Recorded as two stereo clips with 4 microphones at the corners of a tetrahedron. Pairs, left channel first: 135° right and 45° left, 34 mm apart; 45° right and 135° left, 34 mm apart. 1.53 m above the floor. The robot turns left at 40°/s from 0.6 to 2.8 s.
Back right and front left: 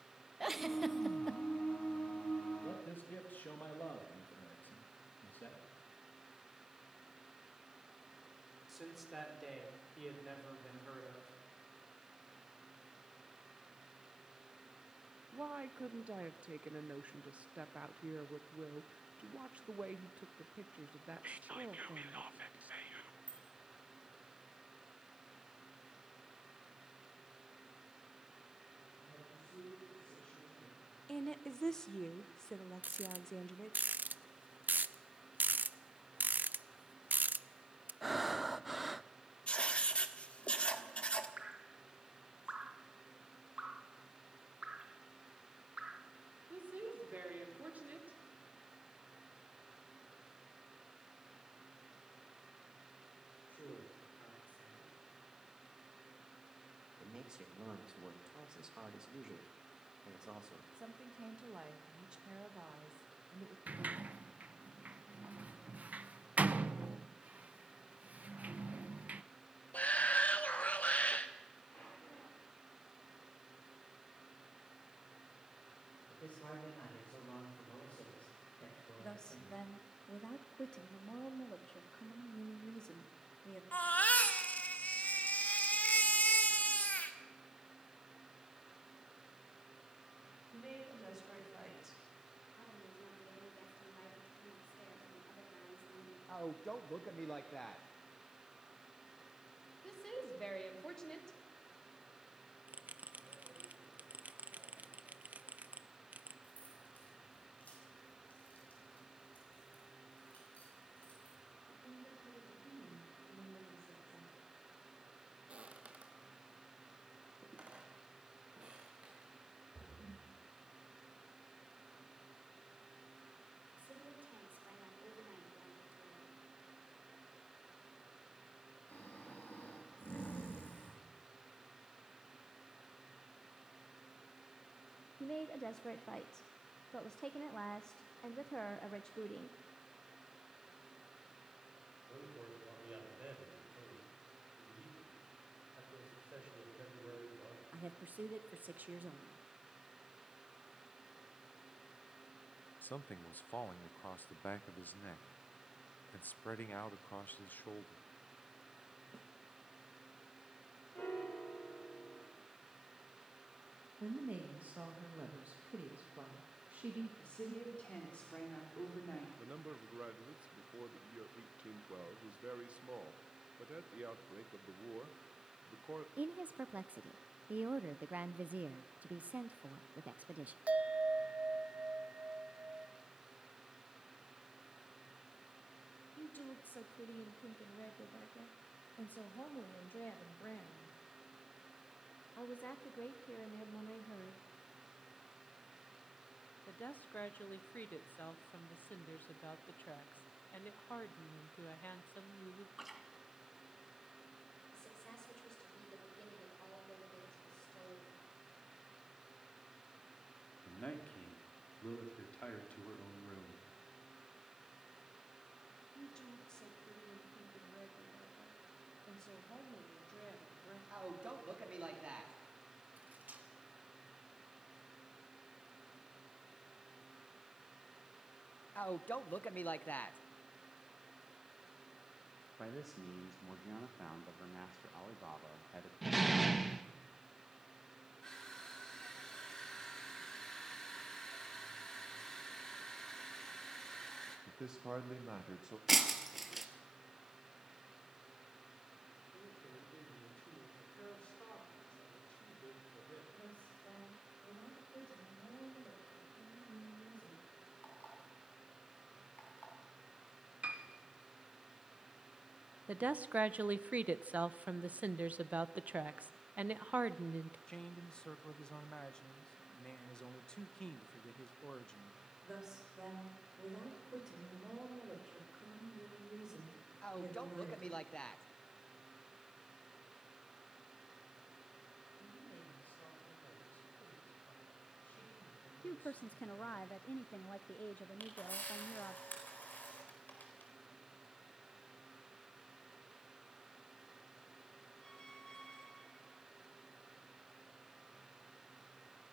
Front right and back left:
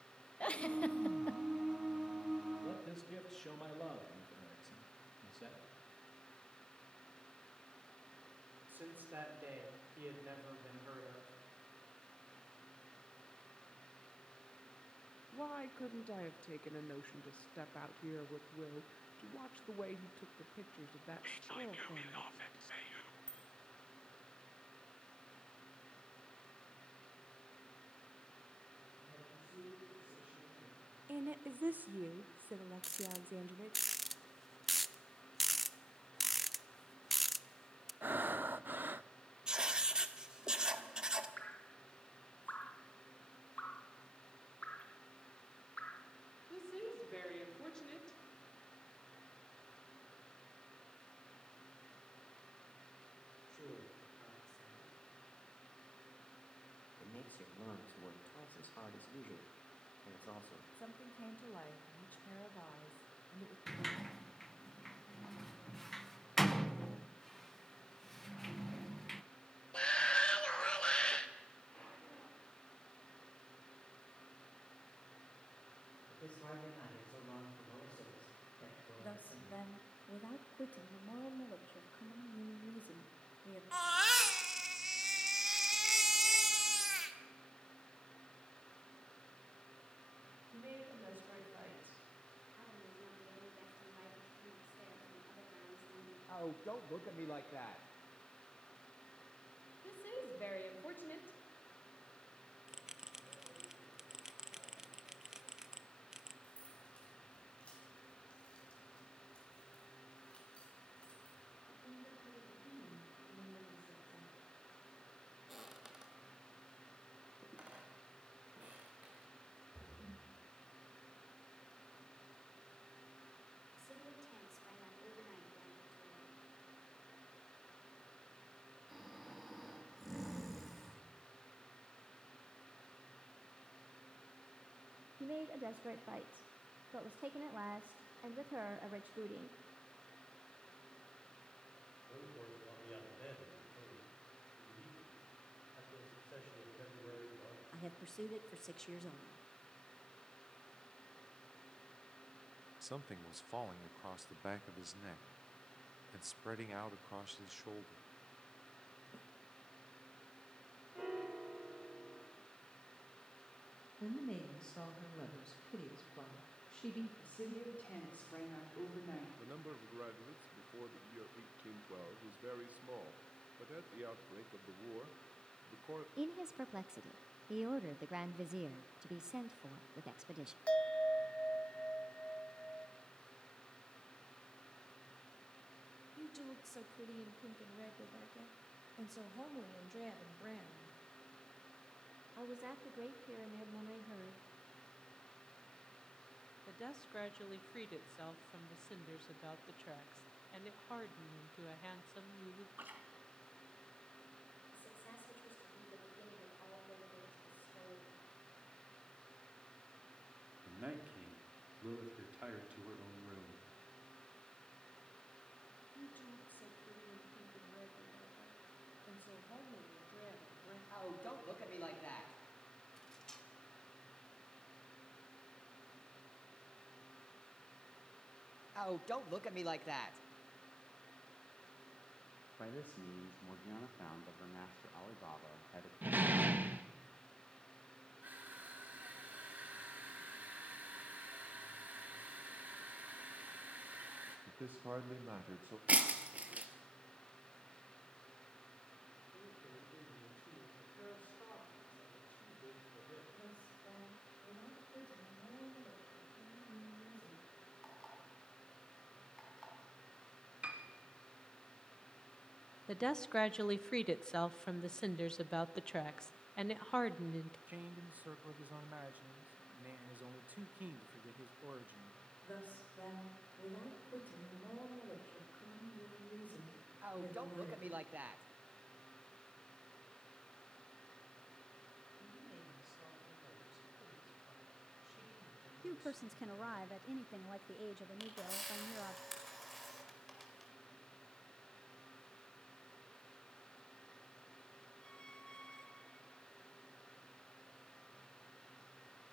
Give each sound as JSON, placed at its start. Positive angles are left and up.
{"t": 0.4, "sound": "a giggle", "azimuth_deg": -25, "distance_m": 0.9}
{"t": 2.6, "sound": "a man speaking", "azimuth_deg": -120, "distance_m": 2.5}
{"t": 8.7, "sound": "a man speaking", "azimuth_deg": 135, "distance_m": 4.5}
{"t": 15.3, "sound": "a woman speaking", "azimuth_deg": 5, "distance_m": 0.8}
{"t": 21.2, "sound": "whispering", "azimuth_deg": 10, "distance_m": 0.6}
{"t": 23.3, "sound": "a bicycle bell", "azimuth_deg": -105, "distance_m": 4.5}
{"t": 29.0, "sound": "a woman speaking", "azimuth_deg": 175, "distance_m": 9.5}
{"t": 31.1, "sound": "a woman speaking", "azimuth_deg": 160, "distance_m": 1.1}
{"t": 32.8, "sound": "a rattle", "azimuth_deg": 45, "distance_m": 0.5}
{"t": 38.0, "sound": "breathing", "azimuth_deg": 130, "distance_m": 0.6}
{"t": 39.5, "sound": "writing", "azimuth_deg": -170, "distance_m": 1.5}
{"t": 41.4, "sound": "dripping", "azimuth_deg": -10, "distance_m": 1.7}
{"t": 46.5, "sound": "a woman speaking", "azimuth_deg": 25, "distance_m": 4.5}
{"t": 53.5, "sound": "a man speaking", "azimuth_deg": -115, "distance_m": 7.5}
{"t": 57.0, "sound": "a man speaking", "azimuth_deg": -15, "distance_m": 3.0}
{"t": 60.7, "sound": "a woman speaking", "azimuth_deg": -10, "distance_m": 2.5}
{"t": 63.7, "sound": "a sliding door", "azimuth_deg": 35, "distance_m": 0.7}
{"t": 69.7, "sound": "a shout", "azimuth_deg": -105, "distance_m": 1.0}
{"t": 71.7, "sound": "a squeak", "azimuth_deg": -95, "distance_m": 7.5}
{"t": 76.1, "sound": "a man speaking", "azimuth_deg": -90, "distance_m": 8.0}
{"t": 79.0, "sound": "a woman speaking", "azimuth_deg": -70, "distance_m": 2.5}
{"t": 83.7, "sound": "a baby crying", "azimuth_deg": -150, "distance_m": 1.9}
{"t": 90.5, "sound": "a woman speaking", "azimuth_deg": 125, "distance_m": 9.0}
{"t": 92.6, "sound": "a woman speaking", "azimuth_deg": -170, "distance_m": 4.0}
{"t": 96.3, "sound": "a man speaking", "azimuth_deg": -55, "distance_m": 1.4}
{"t": 99.8, "sound": "a woman speaking", "azimuth_deg": -60, "distance_m": 3.0}
{"t": 102.7, "sound": "a bell", "azimuth_deg": 65, "distance_m": 0.8}
{"t": 106.4, "sound": "keys jangling", "azimuth_deg": -100, "distance_m": 7.0}
{"t": 111.7, "sound": "a woman speaking", "azimuth_deg": -80, "distance_m": 5.5}
{"t": 115.5, "sound": "footsteps", "azimuth_deg": 50, "distance_m": 2.0}
{"t": 119.8, "sound": "a splash", "azimuth_deg": -175, "distance_m": 7.5}
{"t": 123.7, "sound": "a woman speaking", "azimuth_deg": 35, "distance_m": 6.5}
{"t": 128.9, "sound": "snoring", "azimuth_deg": -140, "distance_m": 3.0}
{"t": 135.2, "sound": "a woman speaking", "azimuth_deg": 160, "distance_m": 1.0}
{"t": 142.1, "sound": "a man speaking", "azimuth_deg": 5, "distance_m": 6.0}
{"t": 147.7, "sound": "a woman speaking", "azimuth_deg": 30, "distance_m": 1.2}
{"t": 152.8, "sound": "a man speaking", "azimuth_deg": -145, "distance_m": 0.6}
{"t": 159.1, "sound": "a snare drum", "azimuth_deg": -55, "distance_m": 2.0}
{"t": 160.9, "sound": "a piano", "azimuth_deg": -150, "distance_m": 5.5}
{"t": 164.0, "sound": "a woman speaking", "azimuth_deg": 15, "distance_m": 2.5}
{"t": 167.2, "sound": "a woman speaking", "azimuth_deg": -85, "distance_m": 3.5}
{"t": 169.4, "sound": "a man speaking", "azimuth_deg": 95, "distance_m": 1.4}
{"t": 176.2, "sound": "a woman speaking", "azimuth_deg": 70, "distance_m": 0.6}
{"t": 180.7, "sound": "a bell", "azimuth_deg": 10, "distance_m": 1.1}
{"t": 186.2, "sound": "a woman speaking", "azimuth_deg": -130, "distance_m": 2.5}
{"t": 192.4, "sound": "a woman speaking", "azimuth_deg": -165, "distance_m": 1.3}
{"t": 196.7, "sound": "a woman speaking", "azimuth_deg": -115, "distance_m": 1.2}
{"t": 202.8, "sound": "chewing", "azimuth_deg": 135, "distance_m": 2.5}
{"t": 204.7, "sound": "a woman speaking", "azimuth_deg": -65, "distance_m": 6.5}
{"t": 210.7, "sound": "a man speaking", "azimuth_deg": -175, "distance_m": 3.0}
{"t": 215.9, "sound": "a woman speaking", "azimuth_deg": -65, "distance_m": 3.5}
{"t": 220.9, "sound": "a man speaking", "azimuth_deg": -5, "distance_m": 4.0}
{"t": 223.0, "sound": "cutlery clinking", "azimuth_deg": 25, "distance_m": 2.5}
{"t": 228.8, "sound": "a man speaking", "azimuth_deg": -120, "distance_m": 0.8}
{"t": 232.6, "sound": "a man speaking", "azimuth_deg": -40, "distance_m": 1.5}
{"t": 236.0, "sound": "a door slam", "azimuth_deg": 135, "distance_m": 1.5}
{"t": 238.2, "sound": "crushing", "azimuth_deg": 160, "distance_m": 4.0}
{"t": 244.5, "sound": "a man speaking", "azimuth_deg": 115, "distance_m": 1.1}
{"t": 245.9, "sound": "breaking glass", "azimuth_deg": 130, "distance_m": 2.0}
{"t": 249.3, "sound": "a man speaking", "azimuth_deg": -85, "distance_m": 4.0}
{"t": 253.3, "sound": "a woman speaking", "azimuth_deg": -90, "distance_m": 9.0}
{"t": 257.8, "sound": "an alarm clock", "azimuth_deg": -125, "distance_m": 6.5}
{"t": 260.6, "sound": "a piano", "azimuth_deg": 90, "distance_m": 3.0}
{"t": 262.9, "sound": "a woman speaking", "azimuth_deg": 20, "distance_m": 0.9}
{"t": 267.7, "sound": "a man speaking", "azimuth_deg": 165, "distance_m": 1.2}
{"t": 272.4, "sound": "a woman speaking", "azimuth_deg": -25, "distance_m": 7.0}
{"t": 277.0, "sound": "a man speaking", "azimuth_deg": 165, "distance_m": 1.4}
{"t": 282.2, "sound": "a woman speaking", "azimuth_deg": -145, "distance_m": 6.5}
{"t": 285.8, "sound": "a woman speaking", "azimuth_deg": -130, "distance_m": 0.5}
{"t": 288.2, "sound": "a camera shutter", "azimuth_deg": -135, "distance_m": 4.5}
{"t": 295.0, "sound": "a squeak", "azimuth_deg": -85, "distance_m": 1.8}